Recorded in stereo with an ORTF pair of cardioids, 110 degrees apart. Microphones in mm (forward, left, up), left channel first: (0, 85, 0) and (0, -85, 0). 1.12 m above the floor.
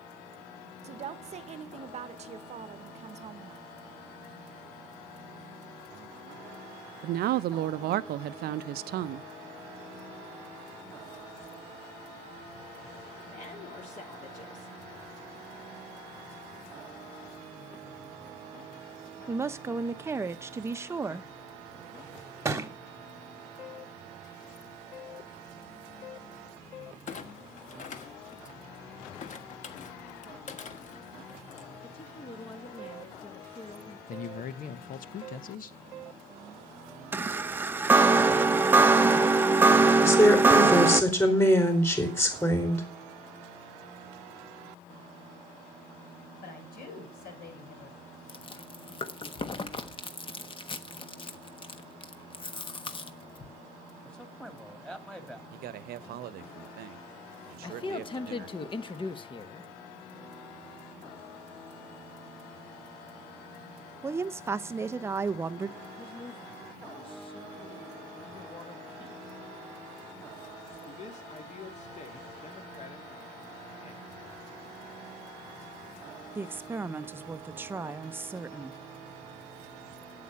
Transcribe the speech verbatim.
So don't say anything about it to your father when he comes home. But now the Lord of Arkell had found his tongue. Men are savages. We must go in the carriage to be sure. Then you married me on false pretenses. Is there ever such a man? She exclaimed. But I do, said Lady Hipper. What's up, my lord? At my back. You got a half holiday for the thing. Sure I feel tempted to introduce here. William's fascinated eye wandered. The experiment is worth a try, I'm certain.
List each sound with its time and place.
0.8 s a woman speaking: 40° right, 1.0 m
7.0 s a woman speaking: 65° right, 0.7 m
13.3 s a woman speaking: 50° left, 3 m
19.3 s a woman speaking: 15° right, 0.9 m
22.4 s a thud: 15° right, 1.5 m
27.1 s a clunk: 45° left, 1.4 m
31.8 s a woman speaking: 30° left, 1.6 m
34.1 s a man speaking: 55° left, 0.9 m
37.1 s a chime: 10° right, 0.7 m
40.0 s a woman speaking: 15° left, 4 m
46.4 s a woman speaking: 65° left, 5 m
48.3 s chewing: 30° left, 1.2 m
54.0 s a man speaking: 5° left, 2 m
55.5 s a man speaking: 65° right, 1.0 m
57.6 s a man speaking: 30° left, 1.1 m
64.0 s a woman speaking: 15° right, 0.5 m
65.8 s a man speaking: 35° left, 1.9 m
70.8 s a man speaking: 45° left, 2.5 m
76.3 s a woman speaking: 10° right, 0.7 m